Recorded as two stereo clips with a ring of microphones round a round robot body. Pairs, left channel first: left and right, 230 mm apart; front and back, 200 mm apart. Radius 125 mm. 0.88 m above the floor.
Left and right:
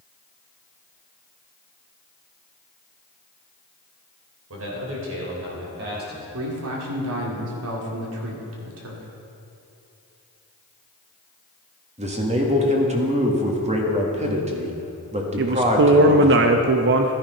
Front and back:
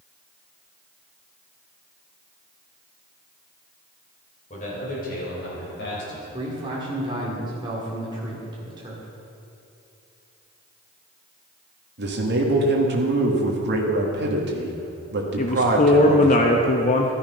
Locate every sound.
4.5 s a man speaking: 60° right, 4 m; by 6.2 s 40° right, 4.5 m
6.3 s a man speaking: 110° right, 2.5 m
12.0 s a man speaking: 150° right, 1.8 m
15.4 s a man speaking: 55° right, 0.7 m